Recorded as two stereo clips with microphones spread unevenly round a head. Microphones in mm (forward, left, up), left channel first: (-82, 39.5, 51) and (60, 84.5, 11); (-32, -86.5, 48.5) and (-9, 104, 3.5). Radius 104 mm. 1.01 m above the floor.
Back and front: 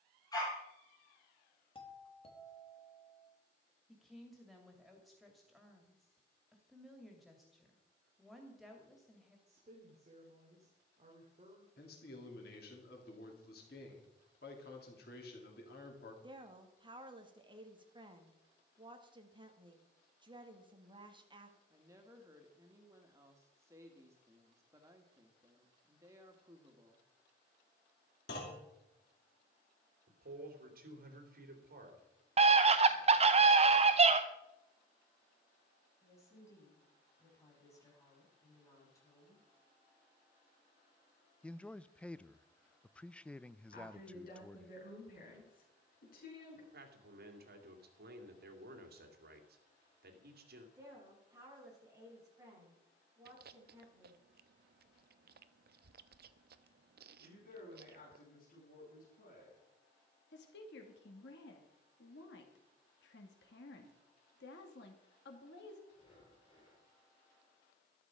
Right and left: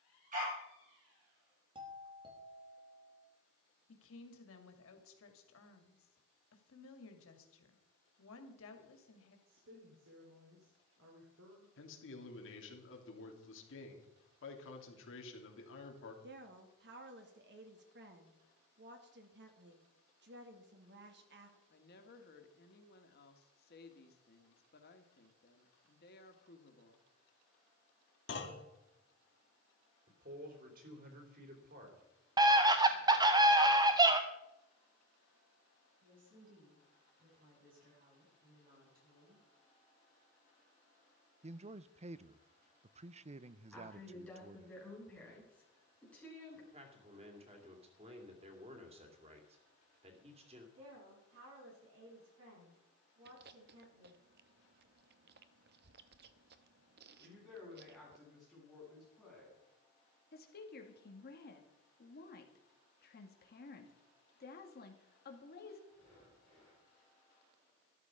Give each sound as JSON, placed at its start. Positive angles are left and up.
{"t": 0.3, "sound": "a dog barking", "azimuth_deg": 130, "distance_m": 9.5}
{"t": 1.8, "sound": "a doorbell", "azimuth_deg": 140, "distance_m": 3.0}
{"t": 3.9, "sound": "a woman speaking", "azimuth_deg": -70, "distance_m": 2.5}
{"t": 9.5, "sound": "a woman speaking", "azimuth_deg": 60, "distance_m": 3.0}
{"t": 11.8, "sound": "a man speaking", "azimuth_deg": -120, "distance_m": 3.0}
{"t": 16.2, "sound": "a woman speaking", "azimuth_deg": 70, "distance_m": 2.0}
{"t": 21.7, "sound": "a woman speaking", "azimuth_deg": -50, "distance_m": 1.8}
{"t": 28.3, "sound": "a clunk", "azimuth_deg": -125, "distance_m": 2.5}
{"t": 30.1, "sound": "a man speaking", "azimuth_deg": 35, "distance_m": 3.5}
{"t": 32.4, "sound": "a scream", "azimuth_deg": 30, "distance_m": 0.7}
{"t": 36.0, "sound": "a woman speaking", "azimuth_deg": 125, "distance_m": 7.0}
{"t": 41.4, "sound": "a man speaking", "azimuth_deg": 105, "distance_m": 0.5}
{"t": 43.7, "sound": "a woman speaking", "azimuth_deg": 180, "distance_m": 9.5}
{"t": 46.7, "sound": "a man speaking", "azimuth_deg": 20, "distance_m": 2.5}
{"t": 50.8, "sound": "a woman speaking", "azimuth_deg": 90, "distance_m": 8.5}
{"t": 53.2, "sound": "chewing", "azimuth_deg": 40, "distance_m": 0.8}
{"t": 57.2, "sound": "a woman speaking", "azimuth_deg": 175, "distance_m": 9.0}
{"t": 60.3, "sound": "a woman speaking", "azimuth_deg": -140, "distance_m": 2.5}
{"t": 65.9, "sound": "breathing", "azimuth_deg": 145, "distance_m": 6.5}